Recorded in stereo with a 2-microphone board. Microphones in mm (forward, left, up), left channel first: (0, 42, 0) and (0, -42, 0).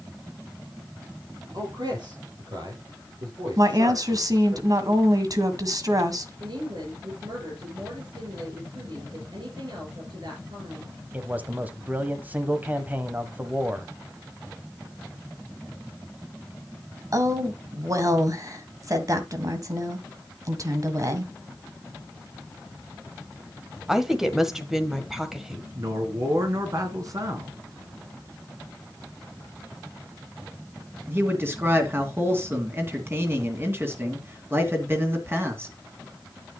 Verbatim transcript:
Oh, Chris, he cried. His voice My answer seemed not only to have distressed. In England, this murder did more to stimulate recruiting than anything else up to that time. It was the most brilliant single campaign of the war. Oh, well, said Doctor Martineau, and turned away. I think it must have been my pocketing. Nor war nor battle sound. He would describe how wholesome, entertaining, and interesting life had been in the past.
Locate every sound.
1.5 s a man speaking: 65° right (ahead or behind), 6 m
3.6 s a woman speaking: 50° right (ahead or behind), 1.9 m
6.4 s a woman speaking: 70° right (ahead or behind), 5 m
11.1 s a man speaking: 20° right (ahead or behind), 1.3 m
17.1 s a woman speaking: 45° right (ahead or behind), 1.8 m
23.9 s a woman speaking: 5° right (ahead or behind), 1.3 m
25.8 s a man speaking: 45° right (ahead or behind), 3 m
31.1 s a man speaking: 30° right (ahead or behind), 3 m